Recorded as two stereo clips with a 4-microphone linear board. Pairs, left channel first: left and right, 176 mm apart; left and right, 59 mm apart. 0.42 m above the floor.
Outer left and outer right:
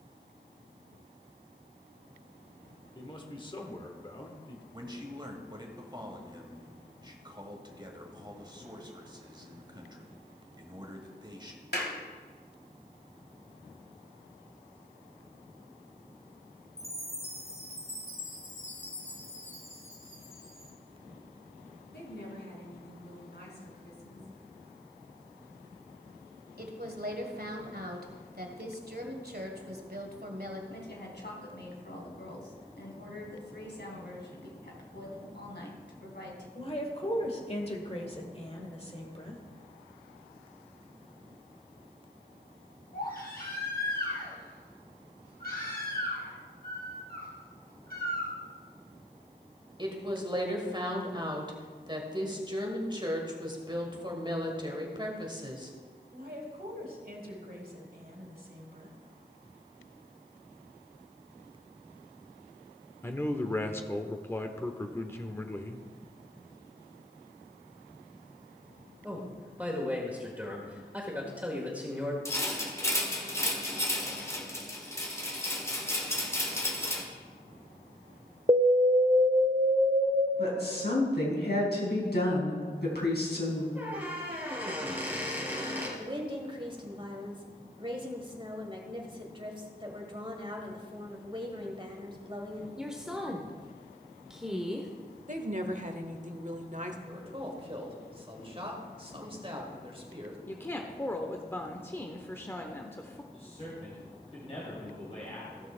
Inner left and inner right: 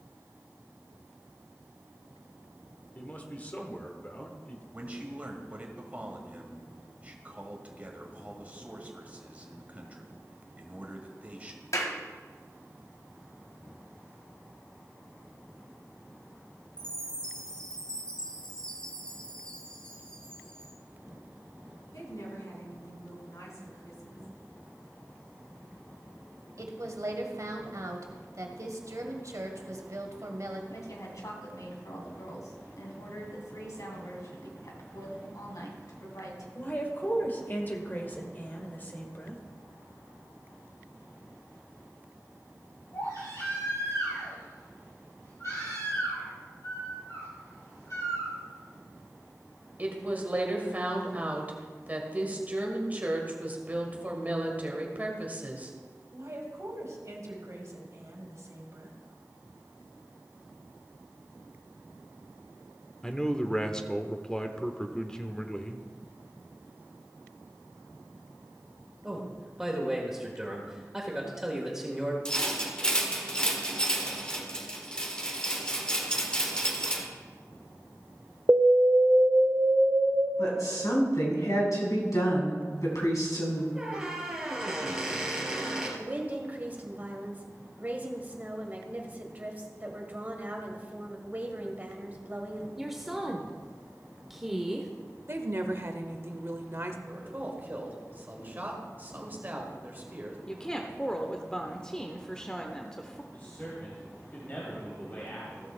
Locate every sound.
3.0 s a man speaking: 25° left (ahead or behind), 1.2 m
4.7 s a man speaking: 25° right (ahead or behind), 1.6 m
11.7 s a clap: 65° left (ahead or behind), 1.7 m
16.8 s a chime: 15° left (ahead or behind), 1.8 m
21.9 s a woman speaking: 70° left (ahead or behind), 3.5 m
26.6 s a woman speaking: 65° right (ahead or behind), 1.7 m
30.7 s a woman speaking: 70° left (ahead or behind), 3 m
36.5 s a woman speaking: 35° left (ahead or behind), 1.7 m
42.9 s a baby crying: 60° left (ahead or behind), 4 m
49.8 s a woman speaking: 25° right (ahead or behind), 1.8 m
56.1 s a woman speaking: 60° right (ahead or behind), 2.5 m
63.0 s a man speaking: 15° left (ahead or behind), 0.8 m
69.0 s a man speaking: 10° right (ahead or behind), 1.7 m
72.2 s a rattle: 15° left (ahead or behind), 1.5 m
78.5 s an alarm: 35° right (ahead or behind), 0.8 m
80.4 s a woman speaking: 70° left (ahead or behind), 3.5 m
83.8 s a squeak: 10° right (ahead or behind), 3 m
86.0 s a woman speaking: 30° right (ahead or behind), 1.7 m
92.8 s a woman speaking: 5° right (ahead or behind), 0.9 m
95.3 s a woman speaking: 45° right (ahead or behind), 1.1 m
97.1 s a man speaking: 35° right (ahead or behind), 2 m
100.5 s a woman speaking: 15° left (ahead or behind), 0.8 m
103.3 s a man speaking: 35° left (ahead or behind), 2.5 m